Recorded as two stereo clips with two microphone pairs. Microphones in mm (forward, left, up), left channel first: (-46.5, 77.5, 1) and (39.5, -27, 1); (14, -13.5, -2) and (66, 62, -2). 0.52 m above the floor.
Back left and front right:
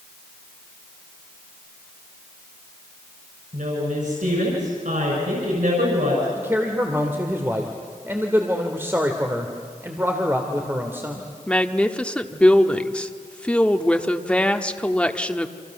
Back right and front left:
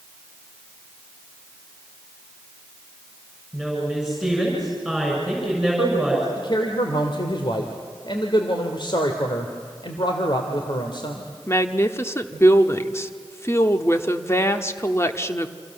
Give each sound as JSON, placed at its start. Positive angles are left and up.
{"t": 3.5, "sound": "a woman speaking", "azimuth_deg": -35, "distance_m": 6.5}
{"t": 6.4, "sound": "a man speaking", "azimuth_deg": -120, "distance_m": 2.0}
{"t": 11.5, "sound": "a woman speaking", "azimuth_deg": -160, "distance_m": 1.2}